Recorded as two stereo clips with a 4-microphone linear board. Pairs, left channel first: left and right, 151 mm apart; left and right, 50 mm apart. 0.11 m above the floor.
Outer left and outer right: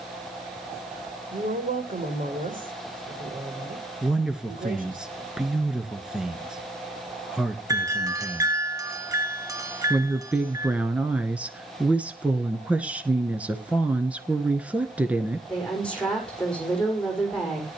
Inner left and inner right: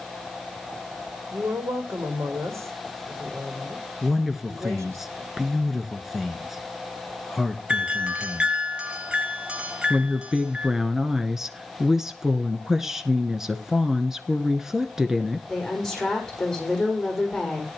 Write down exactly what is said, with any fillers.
You are welcome among us, said the animal. Wonderful things, beautiful things, heartbreaking things. When her big brown eyes, wistful and questioning as a fawn's, were reflected in it, they unstrapped those little leather bags.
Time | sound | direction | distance
1.3 | a woman speaking | 70° right (ahead or behind) | 5 m
4.0 | a man speaking | 5° right (ahead or behind) | 1.4 m
7.7 | a doorbell | 20° right (ahead or behind) | 1.6 m
9.9 | a woman speaking | 10° right (ahead or behind) | 1.2 m
15.5 | a woman speaking | 5° left (ahead or behind) | 6 m